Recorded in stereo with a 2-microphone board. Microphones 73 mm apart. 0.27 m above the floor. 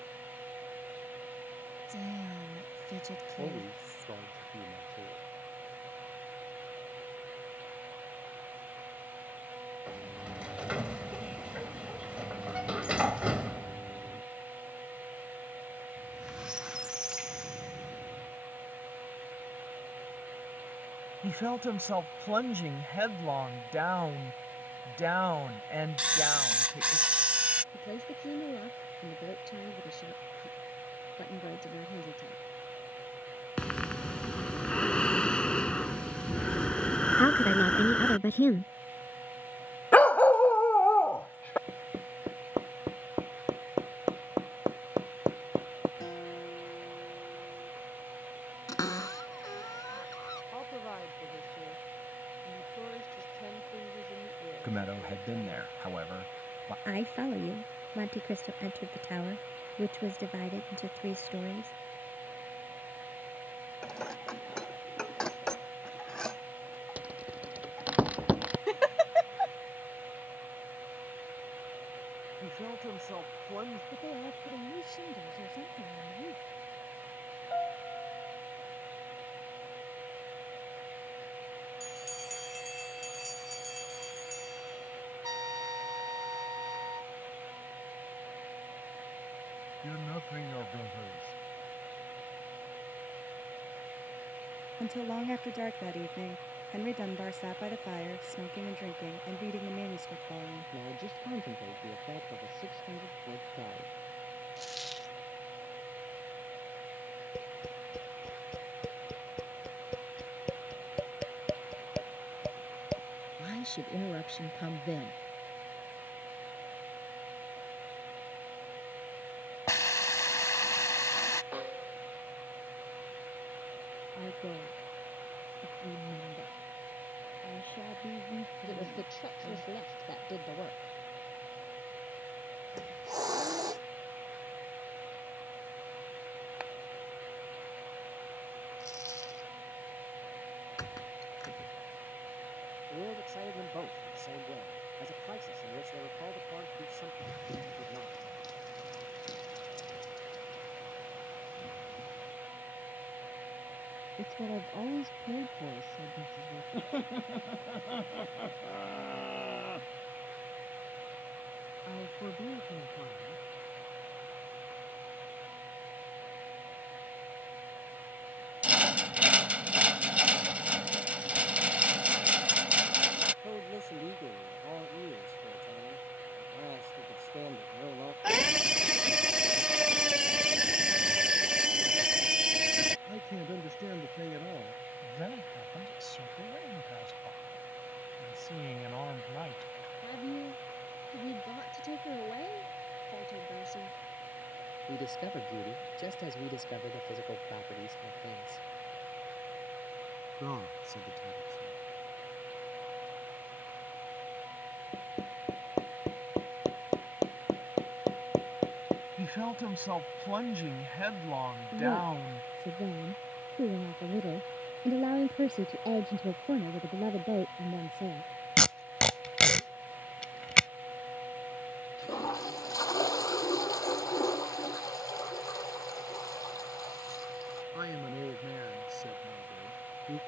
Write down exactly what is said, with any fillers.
Damn, fidget Holy kids. fudge be my soul. He felt himself plunging headlong down, down, and down. He placed the key in the lock, and the bolt turned with a sharp click. Button-Bright did not hesitate. How could I love any other but him? I'll provide for this, sir. And you flourish just ten fingers in the air. Cometto had been there, however. I follow you. Monte Cristo entered the tower, which was divided into three stories. He felt himself plunge. But they are putting new shingles or something on the roof. You're nothing, our brothers. Until long after dark that evening, Henry Dunbar sat by the fire, smoking and drinking, and reading the manuscript volume. Now just contemplate the effect of a six hundred foot tide. Why should interruption come then? I go, but remember, I shall be with you. It was the treacherous left that did the work. The world excited them both in the same way, as a crisis in which they were called upon to do something they could not. It's what I've always prayed for, said Missus Wakefield. I forbear to inquire. Toad listened eagerly, all ears for a time. At last he could stand it no longer. I can't understand the thing at all. Then it happened Sir Gawain passed by, and seeing an armed knight... Have you... have you got to take her away? Faltered Darcy. We discover beauty just as we discover the physical properties of things. Ah, said the tattered smith. He felt himself plunging headlong down, no, said Ron, cooling off a little, and allowing Percy to edge into a corner with a beloved boat and one sail. I am an old man, said Milburn, who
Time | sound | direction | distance
1.9 | a woman speaking | 50° right (ahead or behind) | ?
3.4 | a man speaking | 85° right | ?
9.9 | a sliding door | 15° right (ahead or behind) | ?
16.0 | a squeak | 10° right (ahead or behind) | ?
21.2 | a woman speaking | 30° right (ahead or behind) | ?
26.0 | a camera shutter | 20° right (ahead or behind) | ?
27.7 | a woman speaking | 70° left (ahead or behind) | ?
33.6 | breathing | 15° left (ahead or behind) | ?
37.2 | a woman speaking | 30° left (ahead or behind) | ?
39.9 | a dog barking | 20° left (ahead or behind) | ?
41.7 | hammering | 65° right (ahead or behind) | ?
46.0 | a guitar | 60° left (ahead or behind) | ?
48.7 | a cupboard door | 50° left (ahead or behind) | ?
50.5 | a woman speaking | 15° left (ahead or behind) | ?
54.6 | a man speaking | 30° right (ahead or behind) | ?
56.9 | a woman speaking | 30° right (ahead or behind) | ?
63.8 | dishes clattering | 10° left (ahead or behind) | ?
67.0 | a rattle | 20° right (ahead or behind) | ?
68.7 | a giggle | 10° right (ahead or behind) | ?
72.4 | a woman speaking | 40° right (ahead or behind) | ?
73.9 | a woman speaking | 75° left (ahead or behind) | ?
77.5 | a piano | 30° left (ahead or behind) | ?
81.8 | a bell | centre (ahead or behind) | ?
85.2 | a trumpet | 60° right (ahead or behind) | ?
89.8 | a man speaking | 25° left (ahead or behind) | ?
94.8 | a woman speaking | 10° right (ahead or behind) | ?
100.7 | a man speaking | 75° right (ahead or behind) | ?
104.6 | a dropped coin | centre (ahead or behind) | ?
107.3 | tapping | 10° left (ahead or behind) | ?
113.4 | a woman speaking | 10° left (ahead or behind) | ?
119.7 | a hiss | 45° left (ahead or behind) | ?
121.5 | a snare drum | 25° right (ahead or behind) | ?
124.2 | a woman speaking | 25° left (ahead or behind) | ?
128.6 | a woman speaking | 80° left | ?
132.7 | a hiss | 60° right (ahead or behind) | ?
136.6 | a camera shutter | 15° right (ahead or behind) | ?
138.8 | a dropped coin | 40° left (ahead or behind) | ?
140.8 | a squeak | 50° left (ahead or behind) | ?
142.9 | a man speaking | 40° right (ahead or behind) | ?
147.2 | running footsteps | 65° left (ahead or behind) | ?
154.2 | a woman speaking | 65° right (ahead or behind) | ?
156.7 | laughter | 15° left (ahead or behind) | ?
161.9 | a man speaking | 65° left (ahead or behind) | ?
168.6 | a rattle | 20° right (ahead or behind) | ?
173.4 | a man speaking | 40° right (ahead or behind) | ?
178.2 | a scream | 10° right (ahead or behind) | ?
183.1 | a man speaking | 45° right (ahead or behind) | ?
185.0 | a man speaking | centre (ahead or behind) | ?
190.0 | a woman speaking | 65° left (ahead or behind) | ?
194.9 | a man speaking | 75° left (ahead or behind) | ?
200.4 | a man speaking | 45° right (ahead or behind) | ?
204.9 | hammering | 60° left (ahead or behind) | ?
209.2 | a woman speaking | 25° right (ahead or behind) | ?
211.7 | a woman speaking | 75° right (ahead or behind) | ?
218.6 | tape being pulled | 10° left (ahead or behind) | ?
222.0 | a toilet flushing | 50° left (ahead or behind) | ?
227.7 | a man speaking | 60° right (ahead or behind) | ?